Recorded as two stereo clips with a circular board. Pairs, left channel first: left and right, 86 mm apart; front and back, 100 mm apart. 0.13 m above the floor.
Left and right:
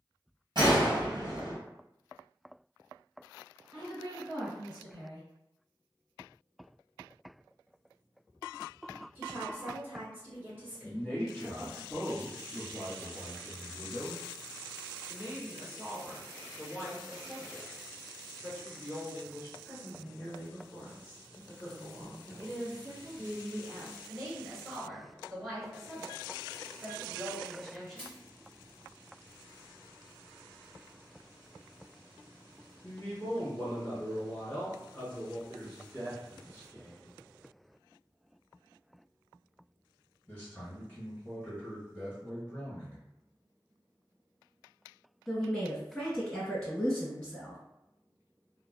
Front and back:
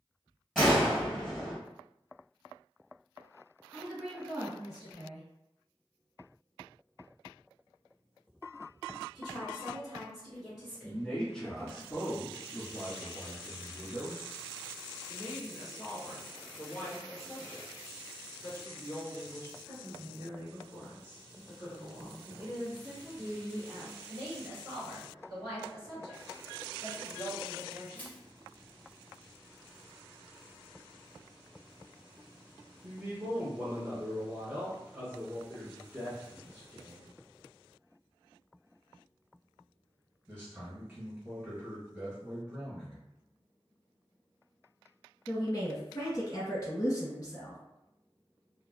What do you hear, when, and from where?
0.6 s a gunshot: 90° right, 1.7 m
3.7 s a woman speaking: 85° right, 1.8 m
9.2 s a woman speaking: 90° right, 1.4 m
10.8 s a man speaking: 70° left, 1.2 m
15.1 s a woman speaking: 150° right, 2.0 m
19.6 s a woman speaking: 140° left, 1.5 m
22.4 s a woman speaking: 140° right, 1.2 m
24.1 s a woman speaking: straight behind, 1.5 m
28.0 s crushing: 40° left, 1.5 m
32.8 s a man speaking: 145° left, 1.2 m
35.5 s a man speaking: 90° right, 1.5 m
40.3 s a man speaking: 140° left, 1.5 m
45.3 s a woman speaking: 5° left, 1.6 m